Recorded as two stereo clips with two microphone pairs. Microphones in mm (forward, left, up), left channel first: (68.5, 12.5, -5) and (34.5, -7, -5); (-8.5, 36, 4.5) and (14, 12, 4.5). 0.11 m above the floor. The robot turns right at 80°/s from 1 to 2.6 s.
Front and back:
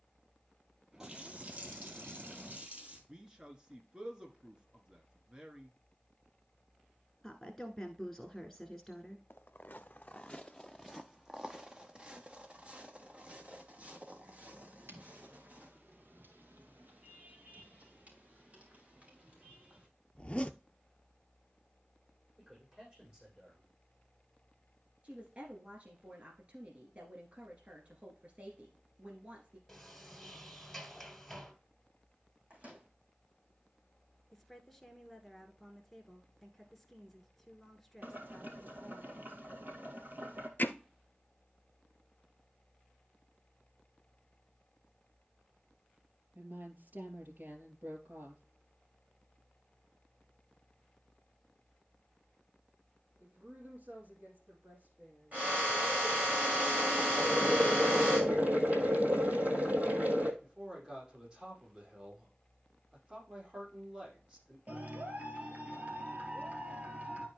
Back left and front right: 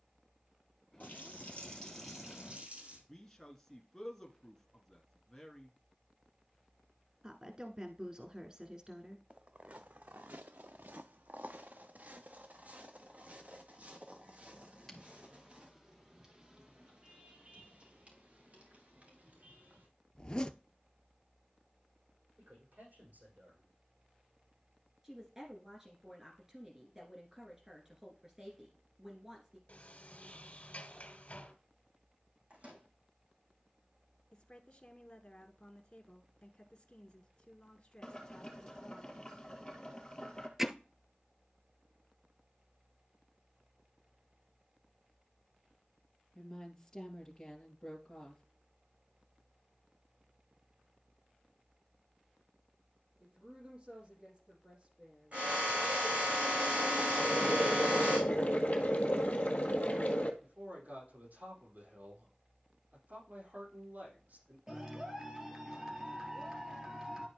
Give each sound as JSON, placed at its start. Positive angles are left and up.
{"t": 1.0, "sound": "a running tap", "azimuth_deg": 135, "distance_m": 2.5}
{"t": 3.1, "sound": "a man speaking", "azimuth_deg": -170, "distance_m": 1.2}
{"t": 7.2, "sound": "a woman speaking", "azimuth_deg": -35, "distance_m": 1.1}
{"t": 9.3, "sound": "footsteps", "azimuth_deg": 0, "distance_m": 0.8}
{"t": 14.9, "sound": "footsteps", "azimuth_deg": -140, "distance_m": 3.0}
{"t": 20.1, "sound": "a zipper", "azimuth_deg": 80, "distance_m": 0.6}
{"t": 22.4, "sound": "a man speaking", "azimuth_deg": -75, "distance_m": 6.0}
{"t": 25.0, "sound": "a woman speaking", "azimuth_deg": -120, "distance_m": 1.6}
{"t": 29.7, "sound": "a sliding door", "azimuth_deg": 120, "distance_m": 1.8}
{"t": 32.5, "sound": "a microwave", "azimuth_deg": -95, "distance_m": 4.0}
{"t": 34.3, "sound": "a woman speaking", "azimuth_deg": 110, "distance_m": 1.2}
{"t": 38.0, "sound": "boiling", "azimuth_deg": -160, "distance_m": 2.5}
{"t": 40.6, "sound": "hammering", "azimuth_deg": 30, "distance_m": 0.7}
{"t": 46.4, "sound": "a woman speaking", "azimuth_deg": -160, "distance_m": 2.5}
{"t": 53.2, "sound": "a woman speaking", "azimuth_deg": -100, "distance_m": 4.5}
{"t": 55.3, "sound": "a drill", "azimuth_deg": -95, "distance_m": 5.5}
{"t": 57.2, "sound": "boiling", "azimuth_deg": 170, "distance_m": 1.5}
{"t": 60.4, "sound": "a man speaking", "azimuth_deg": -80, "distance_m": 4.5}
{"t": 64.7, "sound": "a clap", "azimuth_deg": -115, "distance_m": 2.0}